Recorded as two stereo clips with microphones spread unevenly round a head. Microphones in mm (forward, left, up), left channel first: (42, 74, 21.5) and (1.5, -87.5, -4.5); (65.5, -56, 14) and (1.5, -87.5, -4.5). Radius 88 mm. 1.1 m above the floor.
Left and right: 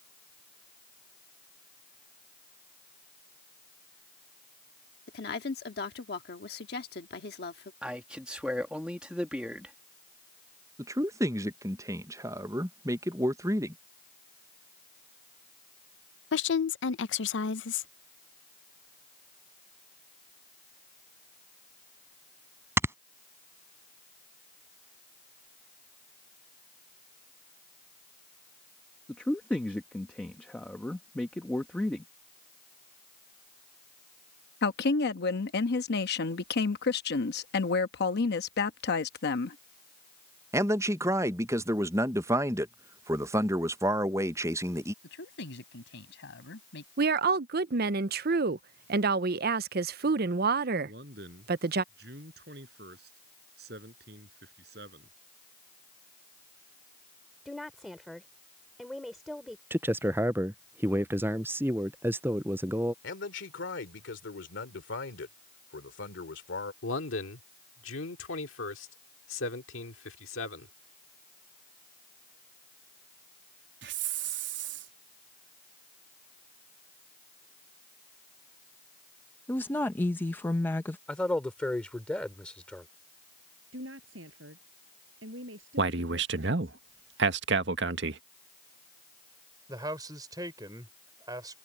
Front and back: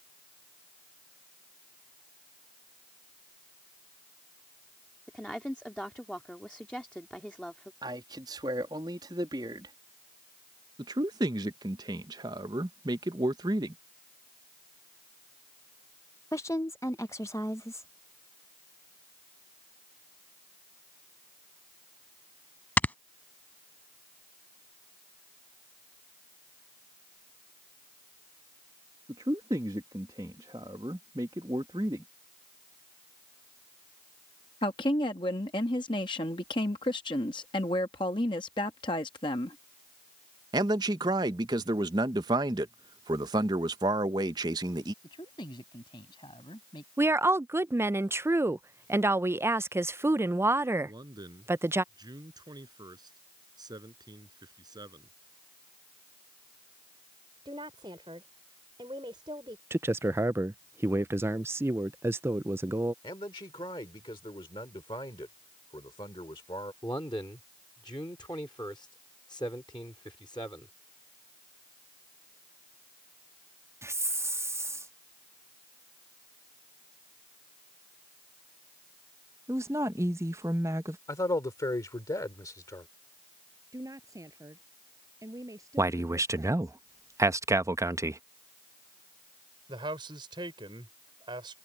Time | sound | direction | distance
5.1 | a woman speaking | 110° left | ?
7.8 | a man speaking | 170° left | ?
10.8 | a man speaking | 175° right | ?
16.3 | a woman speaking | 100° left | ?
22.8 | snoring | 25° right | ?
29.1 | a man speaking | 160° left | ?
34.6 | a woman speaking | 55° left | ?
40.5 | a man speaking | 175° right | ?
45.0 | a man speaking | 65° left | ?
47.0 | a woman speaking | 110° right | ?
50.8 | a man speaking | 135° right | ?
57.5 | a woman speaking | 165° left | ?
59.7 | a man speaking | 170° right | ?
63.0 | a man speaking | 70° left | ?
66.8 | a man speaking | 90° left | ?
73.8 | a hiss | 110° right | ?
79.5 | a woman speaking | 160° left | ?
81.1 | a man speaking | 5° right | ?
83.7 | a woman speaking | 120° right | ?
85.8 | a man speaking | 115° right | ?
89.7 | a man speaking | 175° right | ?